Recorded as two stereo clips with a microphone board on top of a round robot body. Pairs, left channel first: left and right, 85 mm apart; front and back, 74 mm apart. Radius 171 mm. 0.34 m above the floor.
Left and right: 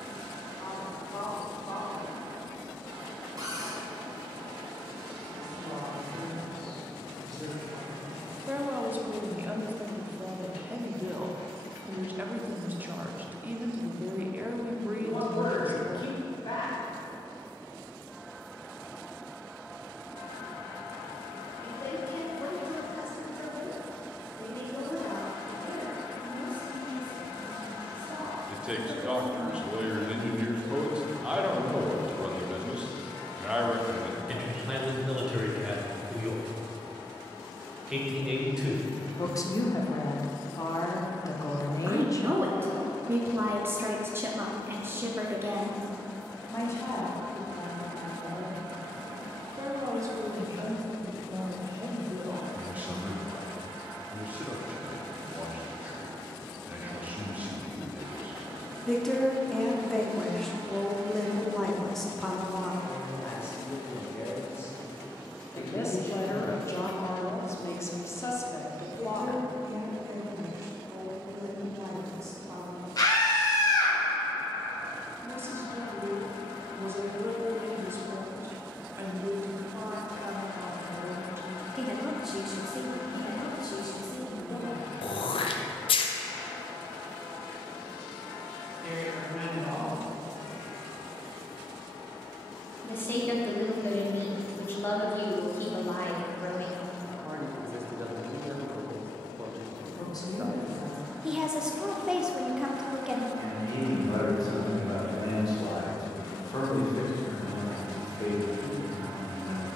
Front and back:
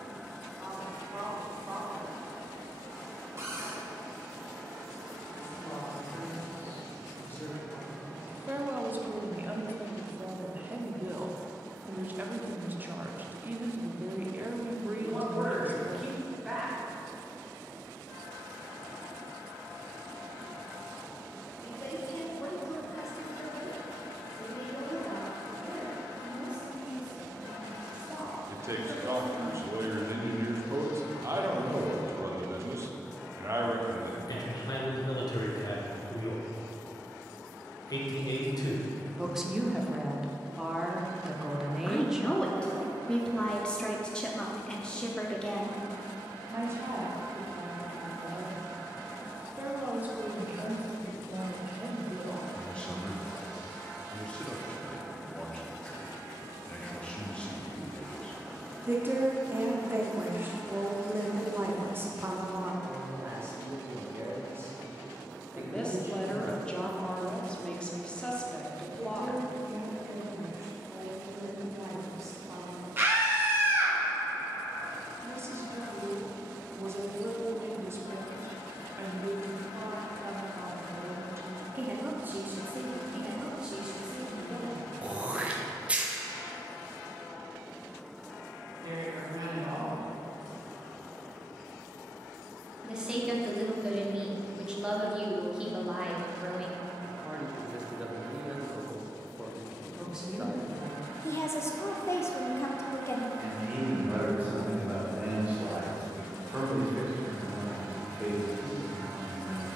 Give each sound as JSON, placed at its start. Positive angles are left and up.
{"t": 0.6, "sound": "a woman speaking", "azimuth_deg": 125, "distance_m": 1.8}
{"t": 3.4, "sound": "a cupboard door", "azimuth_deg": -135, "distance_m": 1.9}
{"t": 5.3, "sound": "a woman speaking", "azimuth_deg": -55, "distance_m": 1.8}
{"t": 8.3, "sound": "a woman speaking", "azimuth_deg": -140, "distance_m": 0.9}
{"t": 15.0, "sound": "a man speaking", "azimuth_deg": 95, "distance_m": 2.0}
{"t": 21.6, "sound": "a woman speaking", "azimuth_deg": 35, "distance_m": 2.0}
{"t": 25.5, "sound": "a woman speaking", "azimuth_deg": -105, "distance_m": 1.5}
{"t": 28.5, "sound": "a man speaking", "azimuth_deg": -160, "distance_m": 1.0}
{"t": 34.3, "sound": "a man speaking", "azimuth_deg": -10, "distance_m": 1.5}
{"t": 39.0, "sound": "a woman speaking", "azimuth_deg": 100, "distance_m": 1.0}
{"t": 41.9, "sound": "a woman speaking", "azimuth_deg": -65, "distance_m": 0.9}
{"t": 46.5, "sound": "a woman speaking", "azimuth_deg": 140, "distance_m": 1.7}
{"t": 49.4, "sound": "a woman speaking", "azimuth_deg": -120, "distance_m": 1.4}
{"t": 52.5, "sound": "a man speaking", "azimuth_deg": -55, "distance_m": 0.9}
{"t": 58.9, "sound": "a woman speaking", "azimuth_deg": 175, "distance_m": 0.9}
{"t": 62.8, "sound": "a man speaking", "azimuth_deg": 140, "distance_m": 1.1}
{"t": 65.5, "sound": "a woman speaking", "azimuth_deg": 70, "distance_m": 1.2}
{"t": 69.0, "sound": "a woman speaking", "azimuth_deg": -140, "distance_m": 2.0}
{"t": 73.0, "sound": "a scream", "azimuth_deg": 125, "distance_m": 2.0}
{"t": 75.2, "sound": "a woman speaking", "azimuth_deg": -140, "distance_m": 1.3}
{"t": 81.8, "sound": "a woman speaking", "azimuth_deg": -170, "distance_m": 0.9}
{"t": 83.1, "sound": "a woman speaking", "azimuth_deg": 105, "distance_m": 1.2}
{"t": 85.0, "sound": "throat clearing", "azimuth_deg": 105, "distance_m": 0.5}
{"t": 88.8, "sound": "a woman speaking", "azimuth_deg": 175, "distance_m": 2.0}
{"t": 92.8, "sound": "a woman speaking", "azimuth_deg": 115, "distance_m": 1.3}
{"t": 97.0, "sound": "a man speaking", "azimuth_deg": -115, "distance_m": 0.9}
{"t": 99.8, "sound": "a woman speaking", "azimuth_deg": 100, "distance_m": 1.6}
{"t": 101.2, "sound": "a woman speaking", "azimuth_deg": -15, "distance_m": 1.0}
{"t": 103.4, "sound": "a man speaking", "azimuth_deg": 115, "distance_m": 1.8}